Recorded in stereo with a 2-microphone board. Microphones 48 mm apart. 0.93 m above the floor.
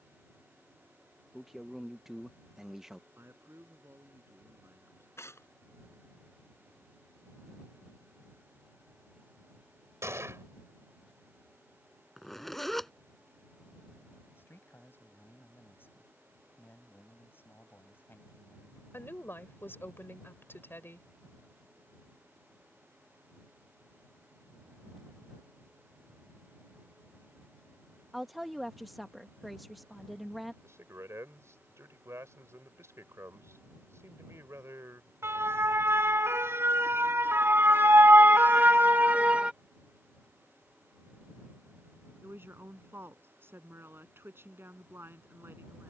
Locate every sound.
1.3 s a man speaking: 5° right (ahead or behind)
3.1 s a man speaking: 70° right (ahead or behind)
5.2 s tearing paper: 75° left (ahead or behind)
10.0 s a gunshot: 80° right
12.2 s a zipper: 5° left (ahead or behind)
14.3 s a man speaking: 50° left (ahead or behind)
18.9 s a woman speaking: 50° left (ahead or behind)
28.1 s a woman speaking: centre (ahead or behind)
30.6 s a man speaking: 80° right
35.2 s a siren: 70° right (ahead or behind); by 39.5 s 20° right (ahead or behind)
42.2 s a woman speaking: 55° right (ahead or behind)